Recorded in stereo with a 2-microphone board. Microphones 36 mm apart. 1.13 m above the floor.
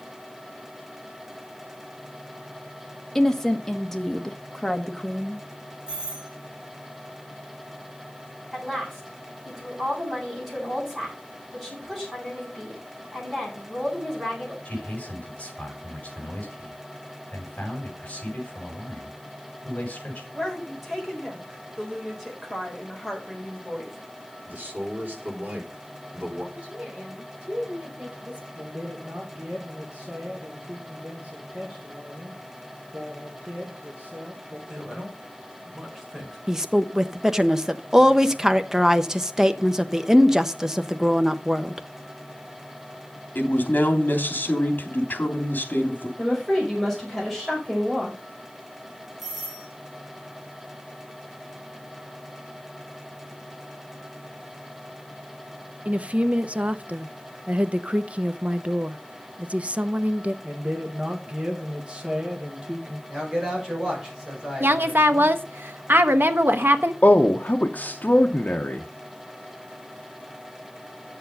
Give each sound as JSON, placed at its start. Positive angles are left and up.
{"t": 3.1, "sound": "a woman speaking", "side_deg": 10, "distance_m": 1.4}
{"t": 5.9, "sound": "a doorbell", "side_deg": -25, "distance_m": 5.0}
{"t": 8.5, "sound": "a woman speaking", "side_deg": -10, "distance_m": 8.5}
{"t": 14.7, "sound": "a man speaking", "side_deg": 35, "distance_m": 5.0}
{"t": 20.3, "sound": "a woman speaking", "side_deg": -5, "distance_m": 4.0}
{"t": 24.4, "sound": "a man speaking", "side_deg": -50, "distance_m": 4.0}
{"t": 26.6, "sound": "a woman speaking", "side_deg": -35, "distance_m": 5.0}
{"t": 28.6, "sound": "a man speaking", "side_deg": -40, "distance_m": 3.0}
{"t": 34.7, "sound": "a man speaking", "side_deg": -10, "distance_m": 5.5}
{"t": 36.5, "sound": "a woman speaking", "side_deg": -15, "distance_m": 0.9}
{"t": 43.4, "sound": "a man speaking", "side_deg": 55, "distance_m": 3.0}
{"t": 46.2, "sound": "a woman speaking", "side_deg": 5, "distance_m": 4.5}
{"t": 49.2, "sound": "a doorbell", "side_deg": -10, "distance_m": 6.0}
{"t": 55.9, "sound": "a woman speaking", "side_deg": -40, "distance_m": 0.6}
{"t": 60.4, "sound": "a man speaking", "side_deg": -25, "distance_m": 1.5}
{"t": 63.1, "sound": "a man speaking", "side_deg": -20, "distance_m": 6.0}
{"t": 64.6, "sound": "a woman speaking", "side_deg": -90, "distance_m": 1.1}
{"t": 67.0, "sound": "a man speaking", "side_deg": 50, "distance_m": 0.8}